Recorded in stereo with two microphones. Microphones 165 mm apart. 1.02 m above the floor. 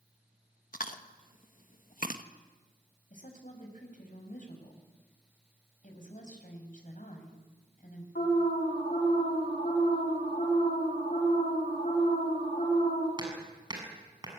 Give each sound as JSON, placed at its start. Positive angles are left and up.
{"t": 0.7, "sound": "chewing", "side_deg": 55, "distance_m": 1.3}
{"t": 3.1, "sound": "a woman speaking", "side_deg": 55, "distance_m": 5.5}
{"t": 8.2, "sound": "an alarm", "side_deg": 70, "distance_m": 6.0}
{"t": 13.2, "sound": "hammering", "side_deg": -30, "distance_m": 7.0}